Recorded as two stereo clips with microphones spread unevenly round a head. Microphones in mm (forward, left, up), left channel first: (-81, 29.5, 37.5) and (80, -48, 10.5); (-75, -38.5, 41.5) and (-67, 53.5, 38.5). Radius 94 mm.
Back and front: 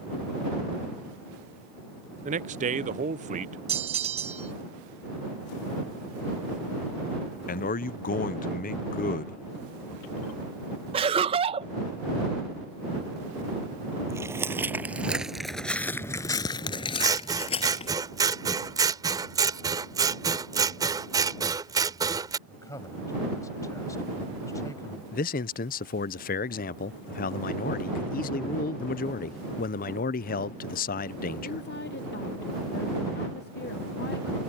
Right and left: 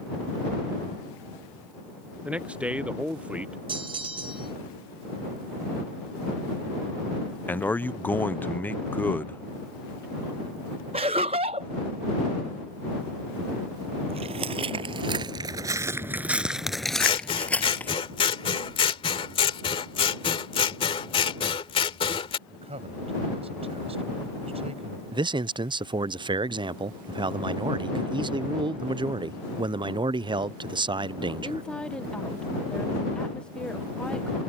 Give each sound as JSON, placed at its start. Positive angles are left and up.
{"t": 2.2, "sound": "a man speaking", "azimuth_deg": 10}
{"t": 3.7, "sound": "a bell", "azimuth_deg": 30}
{"t": 7.5, "sound": "a man speaking", "azimuth_deg": -165}
{"t": 10.9, "sound": "laughter", "azimuth_deg": 35}
{"t": 14.1, "sound": "footsteps", "azimuth_deg": 55}
{"t": 17.0, "sound": "scissors", "azimuth_deg": -100}
{"t": 22.5, "sound": "a man speaking", "azimuth_deg": 80}
{"t": 25.1, "sound": "a man speaking", "azimuth_deg": 110}
{"t": 31.4, "sound": "a woman speaking", "azimuth_deg": -175}